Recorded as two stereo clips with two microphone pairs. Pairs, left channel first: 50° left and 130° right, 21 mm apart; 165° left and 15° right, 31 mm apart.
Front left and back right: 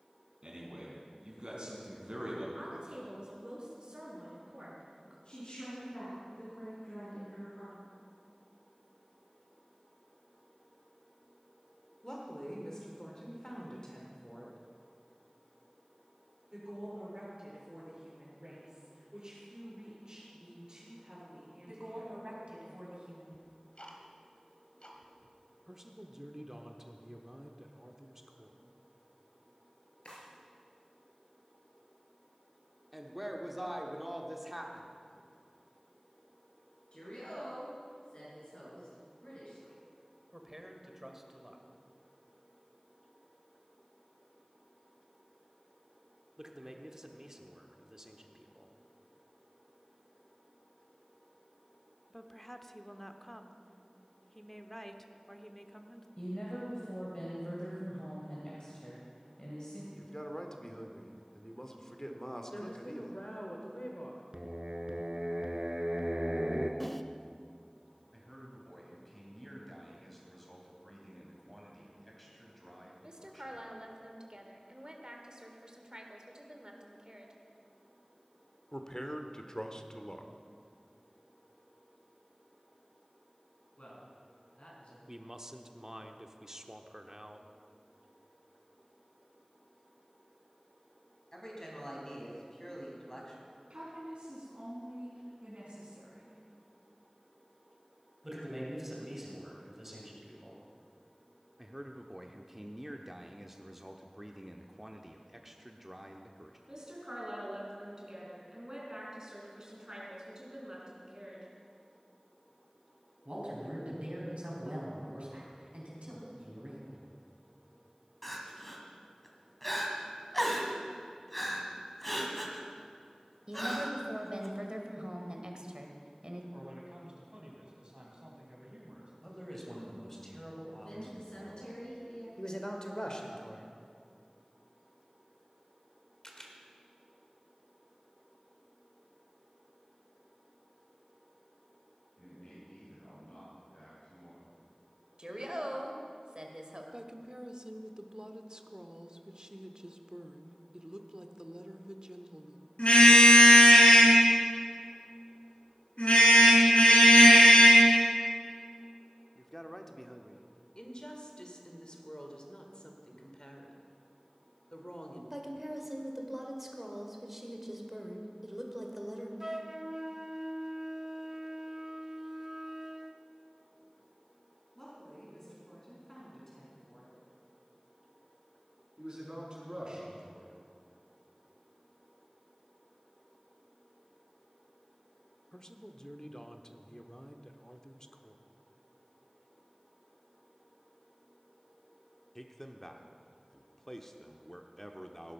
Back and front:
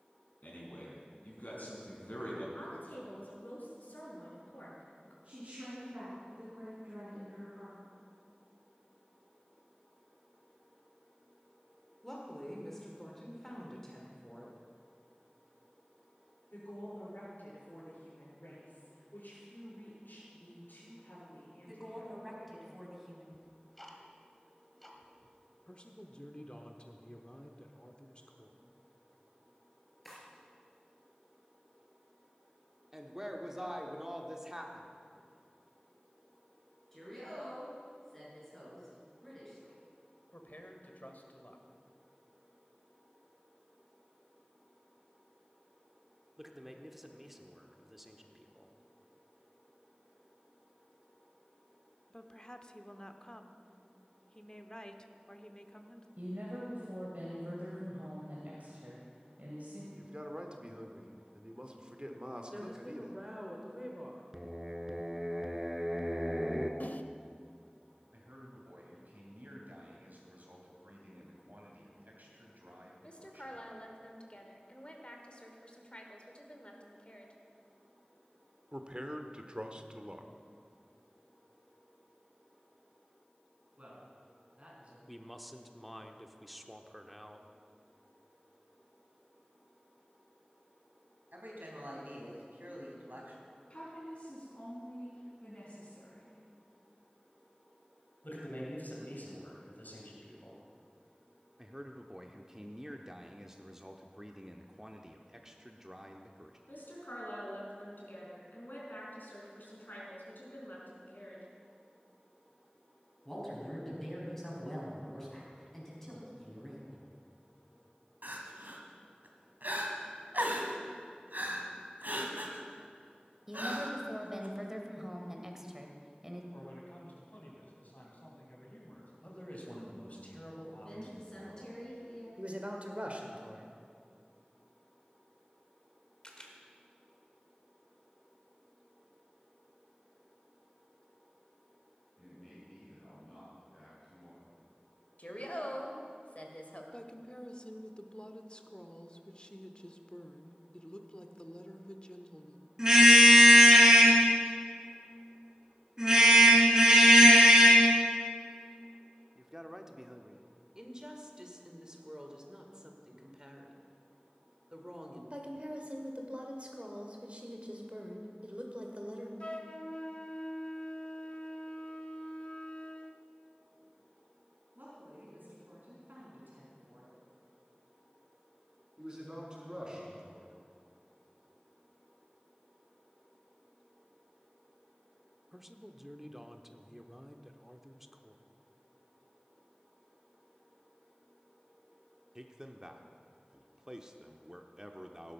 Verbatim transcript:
Anyway, you've got something very ugly. On the table was a roast sirloin of pork. She shrank back with a great dread in her heart. Luckily, Mister Thornton found a tent for it. The goal erected for the human race, which few reach, being too heavily. The goal erected for the human. Percival journeyed on till he arrived at Arthur's court. And where was I when all this happened? Cheerio, said his host, Britishly. Prepared to trust to luck. Look at the magnificent mason work of this ancient people. But perhaps he will not come. He may write, or he may come himself. He never before been further from home than Exeter, and his city. You've got a right to be hungry, and you mustn't forget Ma's cook a meal. Row at the Weber. I heard of a boy who came near dying as a result of breathing in a quantity of extra dry. Mister Carlyle left them together and went back to search for some trifles which had been left in the carriage. Prepared to trust to luck. Well, that is a... We mustn't mind if we swamp her now. Every general idea is purely intellectual. Happiness is only the necessary. Look at the magnificent mason work of this ancient people. I heard of a boy who came near dying as the result of breathing in a quantity of extra dry liquor. Mister Carlyle left them together and went back to search for some trifles which had been left in the carriage. Walter learned to bear himself well on horseback and to tilt in the ring. You've never before been further from home than Exeter, and it... Or when it comes to funniness, to find something of a humor. Butler is one of the most terrible objects. Been to the cemetery? He was about to rush for it. Cheerio, said his host. By comparison with the blotted scrawls which she had just burned, it looked like the letter of a gentleman. You've got a right to be hungry. Injustice in this world is not something comparative. The wrong in... By comparison with the blotted scrawls which she had just burned, it looked like the letter... He was about to rush. Percival journeyed on till he arrived at Arthur's court. Take them back and place them wherever thou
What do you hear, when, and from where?
0.4 s a man speaking: 165° right, 4.5 m
2.5 s a woman speaking: 170° right, 6 m
5.2 s a woman speaking: 30° left, 5.5 m
12.0 s a woman speaking: 90° left, 1.7 m
16.5 s a woman speaking: 175° right, 7 m
21.7 s a woman speaking: 100° right, 4 m
23.3 s ticking: 80° left, 1.7 m
25.7 s a man speaking: 175° left, 1.0 m
30.1 s a drawer: 75° left, 4.5 m
32.9 s a woman speaking: 45° right, 1.2 m
36.9 s a woman speaking: 85° left, 7 m
40.3 s a man speaking: 165° left, 1.7 m
46.4 s a man speaking: 90° right, 1.2 m
52.1 s a woman speaking: 120° left, 0.8 m
56.2 s a woman speaking: 5° left, 2.5 m
59.9 s a man speaking: 10° left, 1.3 m
62.5 s a woman speaking: 55° left, 1.4 m
64.3 s singing: 90° right, 1.1 m
66.8 s a whoosh: 140° left, 0.6 m
68.1 s a man speaking: 30° right, 3.5 m
73.0 s a woman speaking: 155° right, 1.8 m
78.7 s a man speaking: 20° left, 1.1 m
83.8 s a man speaking: 35° left, 4.5 m
85.1 s a man speaking: 95° right, 0.9 m
91.3 s a man speaking: 10° right, 3.5 m
93.7 s a woman speaking: 145° right, 5 m
98.2 s a man speaking: 160° left, 2.5 m
101.6 s a man speaking: 65° right, 0.7 m
106.7 s a woman speaking: 175° left, 4.5 m
113.2 s a man speaking: 120° right, 4.5 m
118.2 s crying: 30° right, 1.9 m
123.5 s a woman speaking: 90° right, 1.9 m
126.5 s a man speaking: 165° right, 3.5 m
129.2 s a man speaking: 130° left, 3 m
130.8 s a woman speaking: 100° left, 5.5 m
132.4 s a man speaking: 15° left, 1.7 m
136.2 s a camera shutter: 110° left, 1.7 m
142.2 s a man speaking: 85° left, 6.5 m
145.2 s a woman speaking: 160° right, 2.0 m
146.9 s a woman speaking: 150° right, 1.0 m
152.8 s a car horn: 55° left, 3.5 m
159.3 s a man speaking: 20° left, 0.9 m
160.8 s a woman speaking: 40° left, 1.7 m
165.3 s a woman speaking: 50° right, 2.0 m
169.4 s a flute: 175° left, 0.8 m
174.8 s a woman speaking: 20° right, 4.5 m
179.0 s a man speaking: 80° right, 5 m
185.5 s a man speaking: 55° left, 0.8 m
192.3 s a man speaking: 10° left, 0.7 m